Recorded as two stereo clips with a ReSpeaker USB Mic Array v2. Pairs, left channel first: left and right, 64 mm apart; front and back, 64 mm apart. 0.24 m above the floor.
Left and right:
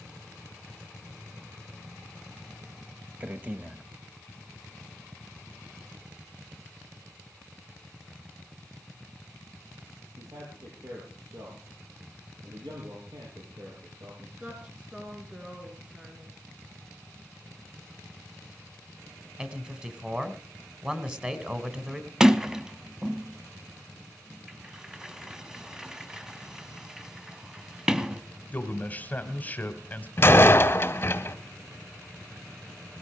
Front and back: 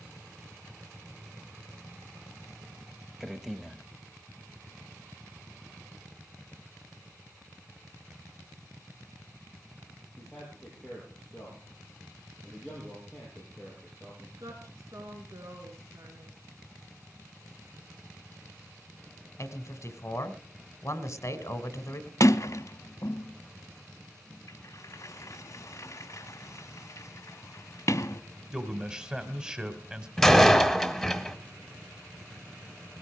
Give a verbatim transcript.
Cretina. He's had to take care of himself. And the young girl can't take care of herself. Such strong girls, Charlie. eighteen fifty-four won the state over to the Republic. Gilgamesh sat in the ship and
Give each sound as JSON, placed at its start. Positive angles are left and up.
{"t": 3.2, "sound": "a man speaking", "azimuth_deg": -105, "distance_m": 1.0}
{"t": 10.2, "sound": "a man speaking", "azimuth_deg": -85, "distance_m": 7.0}
{"t": 14.4, "sound": "a woman speaking", "azimuth_deg": -160, "distance_m": 3.5}
{"t": 19.4, "sound": "a man speaking", "azimuth_deg": -20, "distance_m": 1.6}
{"t": 22.2, "sound": "a sliding door", "azimuth_deg": -10, "distance_m": 0.6}
{"t": 28.5, "sound": "a man speaking", "azimuth_deg": 115, "distance_m": 1.5}
{"t": 30.2, "sound": "a door slam", "azimuth_deg": 85, "distance_m": 1.1}